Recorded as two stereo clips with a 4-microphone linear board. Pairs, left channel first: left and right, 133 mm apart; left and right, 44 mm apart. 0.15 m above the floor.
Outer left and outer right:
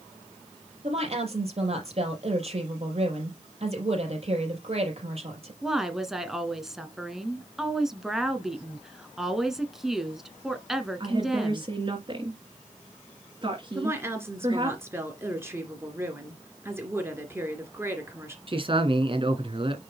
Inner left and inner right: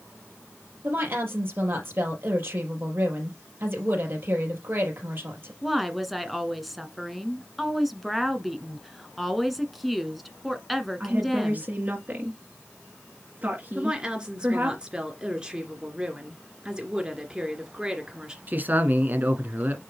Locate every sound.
0.8 s a woman speaking: 50° right (ahead or behind), 4 m
5.6 s a woman speaking: 5° right (ahead or behind), 1.4 m
11.0 s a woman speaking: 35° right (ahead or behind), 2 m
13.8 s a woman speaking: 20° right (ahead or behind), 2.5 m
18.5 s a man speaking: 40° right (ahead or behind), 1.4 m